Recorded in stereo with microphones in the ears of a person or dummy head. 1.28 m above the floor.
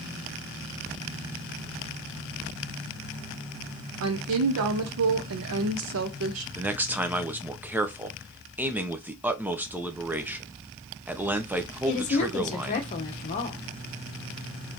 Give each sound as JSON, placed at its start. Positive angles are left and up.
{"t": 4.0, "sound": "a woman speaking", "side_deg": -70, "distance_m": 1.0}
{"t": 6.5, "sound": "a man speaking", "side_deg": -5, "distance_m": 0.5}
{"t": 11.8, "sound": "a woman speaking", "side_deg": 40, "distance_m": 0.9}